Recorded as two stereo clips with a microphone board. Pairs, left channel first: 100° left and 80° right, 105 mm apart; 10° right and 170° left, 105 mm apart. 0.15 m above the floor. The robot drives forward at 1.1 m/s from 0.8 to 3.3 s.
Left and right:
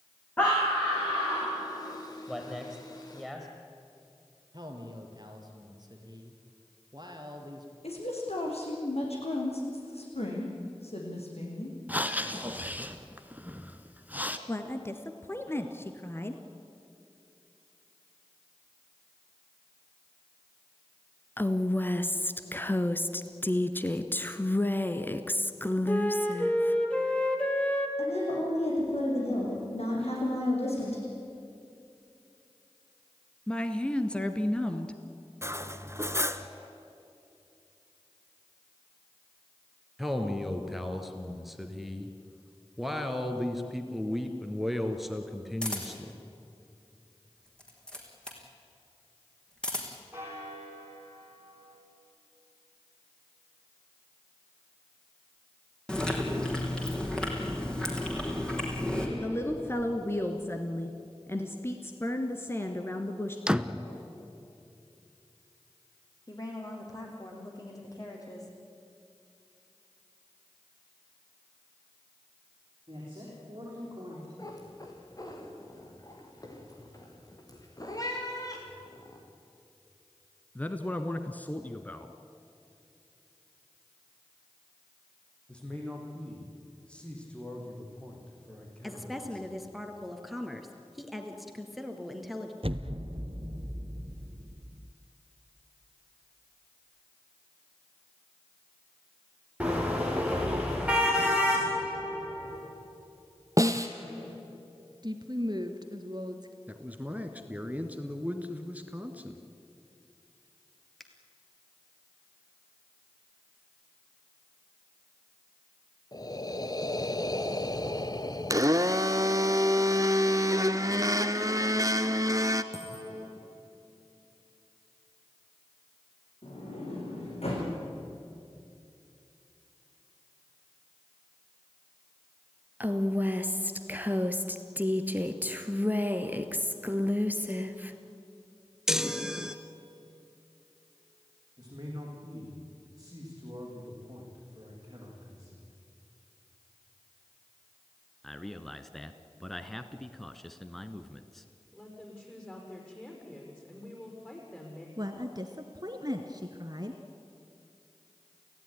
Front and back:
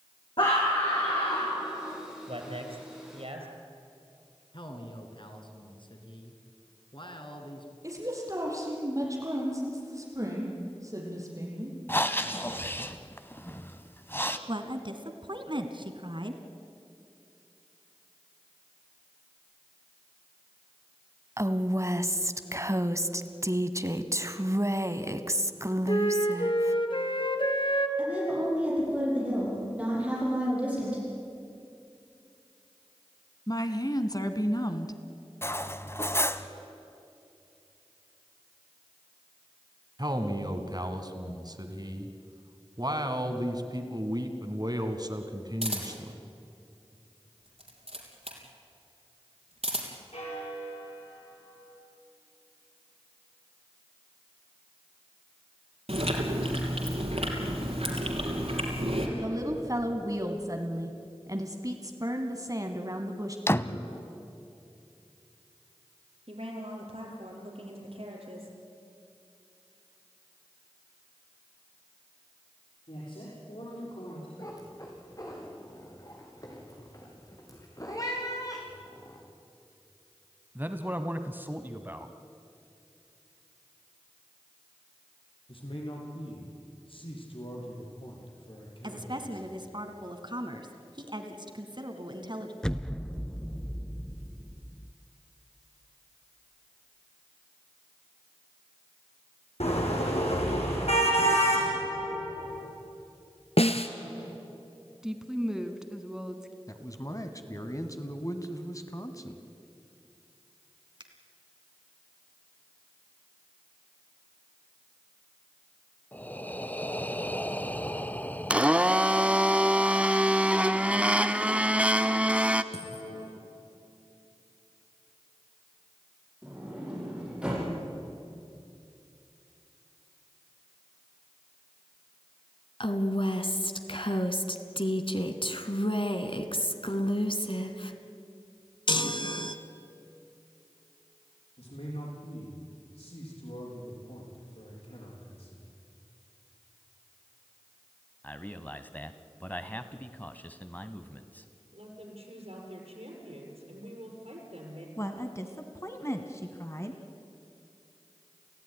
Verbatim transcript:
What next? He asked. Tell me, O Talisman, said he. Why all these... Is Mister Darcy much grown since the spring? Said Miss Bingley. What a disappointment, she cried. A West Coast D J Trey exclusive. I live only at the foot of the hill, not half a mile distant. My hands are benumbed. Tell me, O Talisman, said he, why all these people weep and wail so continuously? The little fellow wheeled suddenly, and his feet spurned the sand around the bush. He ran along the platform, looking into the carriages. That's it. What are you going to do? That is what I want to consult you about. This may not be. Cease to argue the point, for I can't. As a specimen of this article of commerce, he evinced considerable intelligence. Deeply moved as well as... That was my experience in the woods of Wisconsin. A West Coast D J Trey exclusive. This may not be. Cease to argue the point, for I cannot consent. I realize that, but I have to be cautious in my movements. Let them choose out their champions, and we will fight them. What a disappointment, she cried.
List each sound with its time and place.
0.4 s a scream: 25° left, 9 m
2.3 s a man speaking: 170° right, 4 m; by 3.5 s 175° right, 5.5 m
4.5 s a man speaking: 35° right, 3 m
7.8 s a woman speaking: 110° left, 6 m
11.9 s breathing: 35° right, 1.2 m
14.5 s a woman speaking: 160° left, 1.6 m
21.4 s a woman speaking: 145° left, 1.1 m
25.9 s a flute: 25° left, 1.8 m
28.0 s a woman speaking: 95° left, 7 m
33.5 s a woman speaking: 25° left, 1.5 m
35.4 s cutlery clinking: 50° right, 0.8 m
40.0 s a man speaking: 170° right, 2 m
45.6 s a camera shutter: straight behind, 4 m
50.1 s a bell: 10° right, 5 m
55.9 s chewing: straight behind, 3.5 m
59.2 s a woman speaking: 150° left, 1.4 m
63.5 s a door slam: 10° right, 0.8 m
66.3 s a woman speaking: 155° left, 5.5 m
72.9 s a man speaking: 35° right, 7.5 m
74.4 s a cat meowing: 45° left, 4.5 m
80.5 s a man speaking: 140° left, 1.0 m
85.5 s a man speaking: 20° left, 5.5 m
88.8 s a woman speaking: 170° right, 2 m
92.6 s an explosion: 95° right, 1.0 m
99.6 s a car horn: straight ahead, 4.5 m
103.6 s a snare drum: 20° right, 1.3 m
105.0 s a woman speaking: 105° right, 1.6 m
106.7 s a man speaking: 15° right, 1.8 m
111.0 s a finger snap: 170° right, 2.0 m
116.1 s breathing: 60° left, 0.6 m
118.5 s a blender: 115° right, 0.7 m
122.7 s a dropped coin: 20° right, 1.8 m
126.4 s a sliding door: 90° left, 7 m
132.8 s a woman speaking: 10° right, 1.7 m
138.9 s a chime: 5° left, 1.0 m
141.6 s a man speaking: 25° right, 8 m
148.2 s a man speaking: 20° left, 1.2 m
151.7 s a woman speaking: straight behind, 6 m
155.0 s a woman speaking: 60° right, 1.4 m